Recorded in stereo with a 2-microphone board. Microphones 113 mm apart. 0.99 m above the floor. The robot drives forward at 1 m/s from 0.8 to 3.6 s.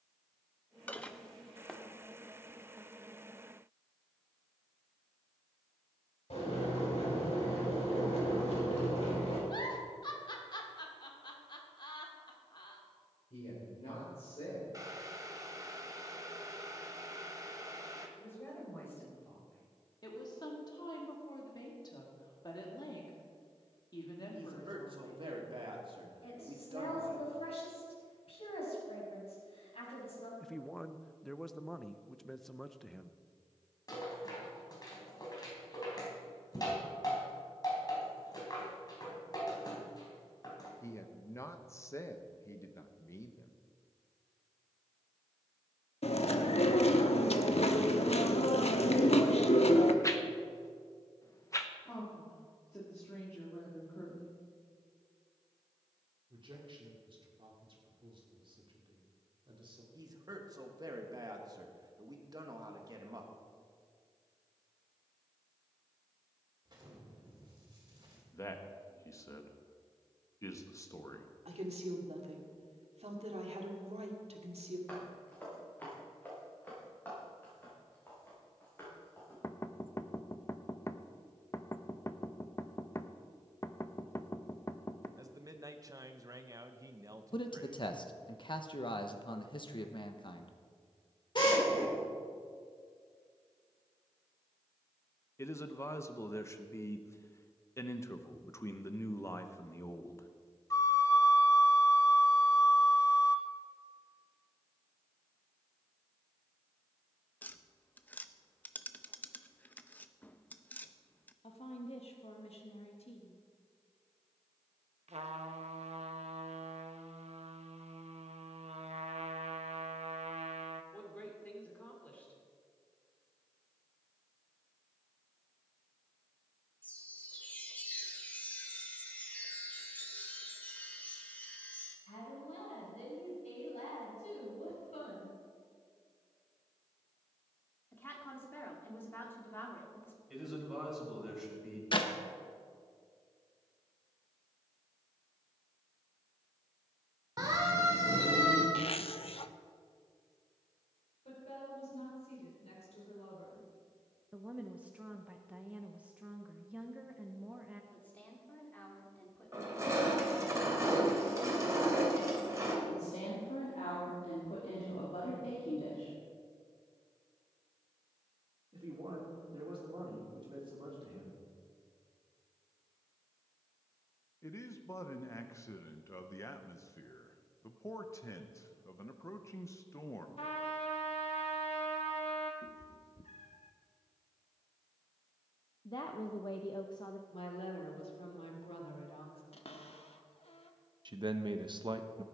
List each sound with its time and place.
0.9 s dishes clattering: 15° left (ahead or behind), 0.6 m; by 1.9 s 5° left (ahead or behind), 1.5 m
6.3 s boiling: 70° left (ahead or behind), 6.5 m
9.5 s a giggle: 40° left (ahead or behind), 1.6 m
13.3 s a man speaking: 60° left (ahead or behind), 4.5 m
14.7 s boiling: 30° right (ahead or behind), 1.4 m
18.2 s a woman speaking: 20° left (ahead or behind), 4.5 m
20.0 s a woman speaking: 40° left (ahead or behind), 2 m
24.3 s a man speaking: 50° right (ahead or behind), 2.5 m
26.2 s a woman speaking: 60° left (ahead or behind), 5.5 m
30.4 s a man speaking: centre (ahead or behind), 0.6 m
33.9 s a rattle: 35° left (ahead or behind), 4 m
40.8 s a man speaking: 25° left (ahead or behind), 0.9 m
46.0 s chewing: 65° left (ahead or behind), 0.9 m
50.0 s a whoosh: 30° left (ahead or behind), 0.9 m
51.9 s a woman speaking: 20° left (ahead or behind), 2.5 m
56.3 s a man speaking: 50° right (ahead or behind), 2.5 m
59.9 s a man speaking: 35° right (ahead or behind), 1.6 m
66.7 s an explosion: 40° right (ahead or behind), 3.5 m
68.3 s a man speaking: 25° left (ahead or behind), 1.2 m
71.5 s a woman speaking: 70° right (ahead or behind), 2 m
74.9 s footsteps: 15° left (ahead or behind), 6.5 m; by 79.3 s 20° left (ahead or behind), 8.5 m
79.4 s knocking: 25° left (ahead or behind), 0.6 m
85.2 s a man speaking: 30° right (ahead or behind), 1.0 m
87.3 s a man speaking: 45° left (ahead or behind), 1.0 m
91.3 s a drill: 45° left (ahead or behind), 5 m
95.4 s a man speaking: 25° left (ahead or behind), 0.9 m
100.7 s a flute: 30° left (ahead or behind), 1.0 m
107.4 s tapping: 15° left (ahead or behind), 0.6 m
111.4 s a woman speaking: 65° left (ahead or behind), 1.6 m
115.1 s a trumpet: 75° right (ahead or behind), 0.9 m
120.9 s a woman speaking: 15° left (ahead or behind), 3 m
126.8 s a chime: 15° left (ahead or behind), 1.4 m
132.1 s a woman speaking: 80° left, 6 m
137.9 s a woman speaking: 20° left (ahead or behind), 2.5 m
140.3 s a man speaking: 5° right (ahead or behind), 4.5 m
141.9 s a clap: 45° left (ahead or behind), 1.0 m
147.4 s a siren: 35° right (ahead or behind), 2.5 m; by 148.7 s 15° right (ahead or behind), 3 m
148.8 s a zipper: 60° left (ahead or behind), 0.6 m
151.2 s a woman speaking: 70° left (ahead or behind), 4.5 m
154.3 s a woman speaking: 15° right (ahead or behind), 0.9 m
157.9 s a woman speaking: 15° left (ahead or behind), 3 m
159.5 s crushing: 25° right (ahead or behind), 3 m
162.8 s a woman speaking: 75° left (ahead or behind), 2.5 m
168.7 s a man speaking: 50° right (ahead or behind), 3.5 m
174.4 s a man speaking: 25° left (ahead or behind), 0.8 m
180.4 s a trumpet: 65° left (ahead or behind), 1.7 m
182.6 s a cat meowing: 85° left, 0.9 m
185.8 s a woman speaking: 40° left (ahead or behind), 0.8 m
187.3 s a woman speaking: 55° left (ahead or behind), 2.5 m
189.5 s a cupboard door: 60° left (ahead or behind), 1.1 m
191.1 s a man speaking: 45° right (ahead or behind), 0.7 m